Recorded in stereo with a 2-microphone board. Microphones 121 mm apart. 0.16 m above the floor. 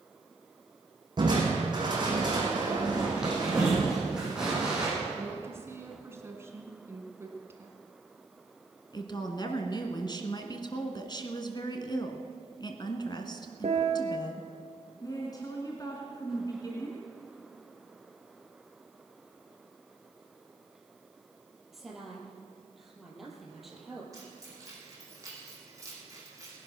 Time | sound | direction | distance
1.2 | crushing | 35° right (ahead or behind) | 4.5 m
2.8 | a zipper | 5° right (ahead or behind) | 7 m
5.2 | a woman speaking | 20° right (ahead or behind) | 1.9 m
8.9 | a woman speaking | 35° left (ahead or behind) | 1.5 m
13.6 | a piano | 65° right (ahead or behind) | 1.0 m
15.0 | a woman speaking | 30° left (ahead or behind) | 2.0 m
21.7 | a woman speaking | centre (ahead or behind) | 3.5 m
24.1 | keys jangling | 25° right (ahead or behind) | 5.5 m